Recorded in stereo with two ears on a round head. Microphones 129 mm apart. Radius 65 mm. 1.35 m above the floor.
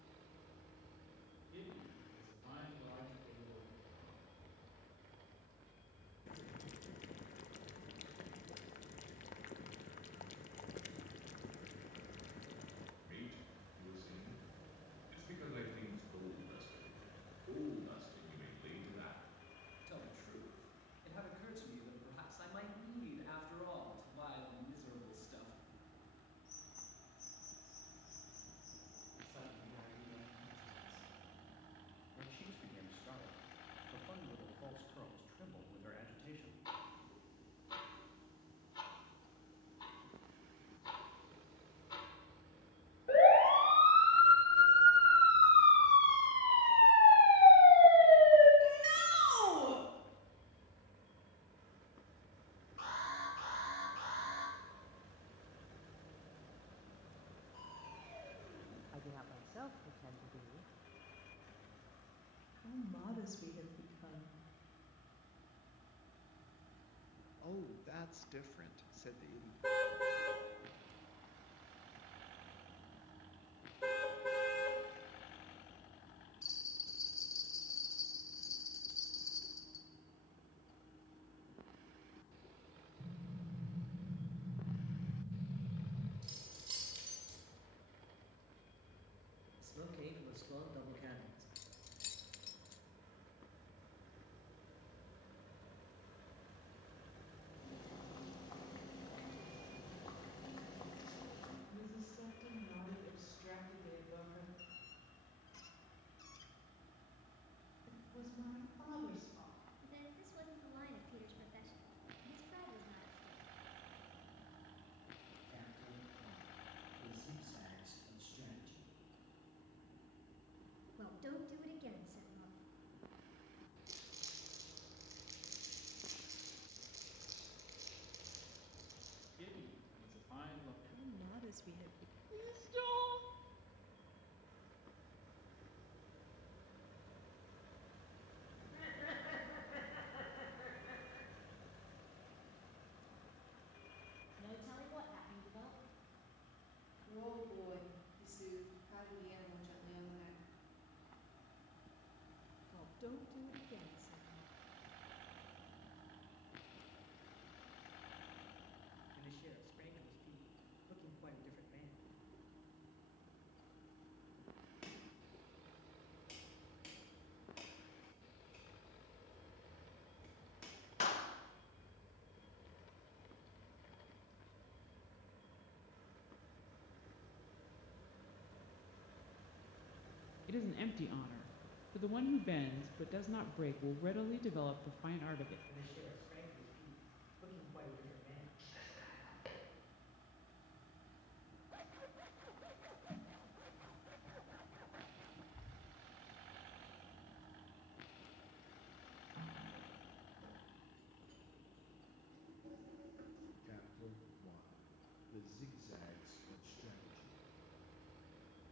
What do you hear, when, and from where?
1.5 s a man speaking: 80° right, 5.5 m
6.3 s boiling: 55° left (ahead or behind), 0.6 m
13.0 s a man speaking: 90° right, 5 m
19.9 s a man speaking: 80° left, 3.5 m
26.4 s a bird: 60° left (ahead or behind), 4.5 m
29.2 s a man speaking: 25° right (ahead or behind), 5.5 m
32.1 s a man speaking: 10° left (ahead or behind), 2 m
36.6 s ticking: 30° left (ahead or behind), 1.8 m
43.1 s a siren: 60° left (ahead or behind), 3 m
48.6 s a shout: 35° right (ahead or behind), 3.5 m
52.8 s an alarm: 70° left (ahead or behind), 5 m
57.5 s crushing: 30° left (ahead or behind), 5 m
58.9 s a man speaking: 10° right (ahead or behind), 0.7 m
62.5 s a woman speaking: 25° left (ahead or behind), 2 m
67.4 s a woman speaking: 85° left, 0.8 m
69.6 s a car horn: centre (ahead or behind), 2.5 m
76.4 s a bell: 20° left (ahead or behind), 1.0 m
83.0 s an explosion: 30° right (ahead or behind), 1.1 m
86.2 s keys jangling: 35° right (ahead or behind), 3.5 m
89.6 s a man speaking: 75° right (ahead or behind), 2.5 m
91.5 s keys jangling: 60° left (ahead or behind), 0.6 m
97.6 s boiling: 30° left (ahead or behind), 1.4 m
101.7 s a woman speaking: 55° left (ahead or behind), 4.5 m
104.6 s a squeak: 25° left (ahead or behind), 1.0 m
107.9 s a woman speaking: 25° left (ahead or behind), 5.5 m
109.8 s a woman speaking: 65° right (ahead or behind), 1.5 m
115.5 s a man speaking: 40° right (ahead or behind), 4 m
121.0 s a woman speaking: 70° right (ahead or behind), 2 m
123.9 s crumpling: 25° right (ahead or behind), 1.7 m
129.4 s a man speaking: 5° left (ahead or behind), 2.5 m
130.8 s a woman speaking: 55° right (ahead or behind), 0.7 m
132.3 s crying: 30° right (ahead or behind), 0.7 m
138.6 s laughter: 40° left (ahead or behind), 4 m
144.4 s a woman speaking: 10° left (ahead or behind), 2 m
147.1 s a woman speaking: 45° left (ahead or behind), 3.5 m
152.7 s a woman speaking: 40° left (ahead or behind), 1.3 m
159.2 s a man speaking: 70° left (ahead or behind), 1.8 m
164.8 s chopping: 5° left (ahead or behind), 3.5 m
171.0 s a clap: 45° left (ahead or behind), 1.2 m
180.5 s a woman speaking: 70° left (ahead or behind), 0.5 m
185.7 s a man speaking: 10° left (ahead or behind), 5 m
188.6 s whispering: 5° left (ahead or behind), 3 m
191.7 s scissors: 10° right (ahead or behind), 0.9 m
195.5 s a bird: 15° right (ahead or behind), 7 m
199.3 s a running tap: 60° right (ahead or behind), 1.1 m
203.6 s a man speaking: 60° left (ahead or behind), 1.1 m